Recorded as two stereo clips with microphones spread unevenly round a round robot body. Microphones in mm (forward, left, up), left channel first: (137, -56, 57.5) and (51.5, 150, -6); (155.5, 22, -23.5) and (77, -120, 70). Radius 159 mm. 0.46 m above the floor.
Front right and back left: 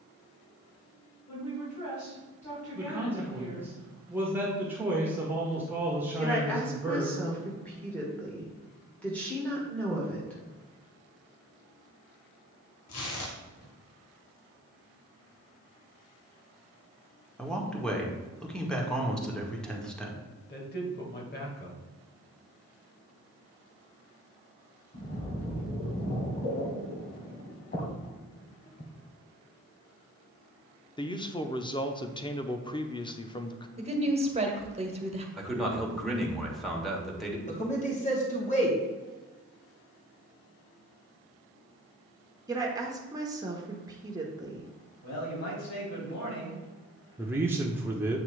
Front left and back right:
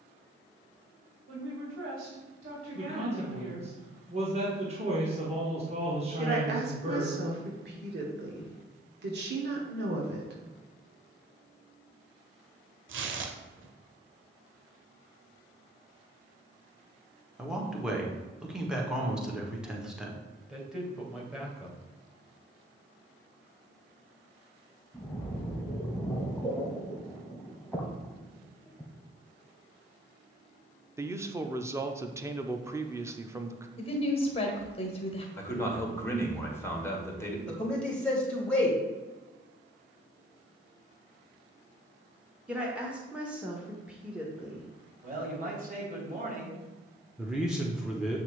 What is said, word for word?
When we were dressed, Doctor The Gannon appeared. consequence was that the choice of almost all the Yet I Cheyennes asked birds. myself repeatedly, did she not know of it? I walked away, looking back almost at every tenth step. That did put my back up. The useful results obtainable previously from the... The good news spread quickly through the... I could not help grinning when I found out that they'd... The committee says to wait. Yet I asked myself repeatedly. Well, you might say good morning. The reason for this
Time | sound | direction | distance
1.3 | a woman speaking | 135° right | 3 m
2.8 | a man speaking | 160° left | 1.2 m
6.2 | a woman speaking | 165° right | 1.3 m
12.9 | tearing paper | 110° right | 0.9 m
17.4 | a man speaking | 50° left | 1.4 m
20.5 | a man speaking | 20° right | 2 m
24.9 | a splash | 20° right | 2.5 m
31.0 | a man speaking | 15° left | 0.7 m
33.8 | a woman speaking | 65° left | 1.7 m
35.4 | a man speaking | 40° left | 1.7 m
37.5 | a man speaking | 5° right | 3 m
42.5 | a woman speaking | 105° left | 1.1 m
45.0 | a man speaking | 70° right | 3.5 m
47.2 | a man speaking | 80° left | 0.8 m